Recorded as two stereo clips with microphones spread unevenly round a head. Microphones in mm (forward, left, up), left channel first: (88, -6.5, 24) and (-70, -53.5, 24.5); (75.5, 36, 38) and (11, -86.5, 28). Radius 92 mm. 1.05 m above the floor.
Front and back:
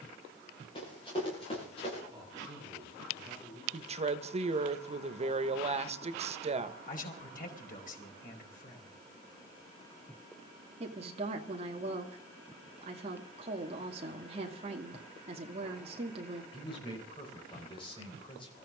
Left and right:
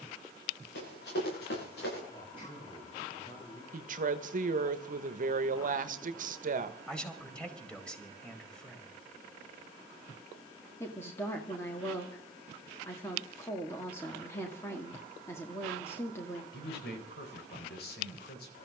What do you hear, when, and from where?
0.8 s running footsteps: 80° left, 9 m
2.1 s a man speaking: 125° left, 10 m
3.7 s a woman speaking: 115° right, 1.3 m
6.9 s a man speaking: 20° right, 4.5 m
10.8 s a woman speaking: 140° left, 2.0 m
16.5 s a man speaking: 80° left, 4 m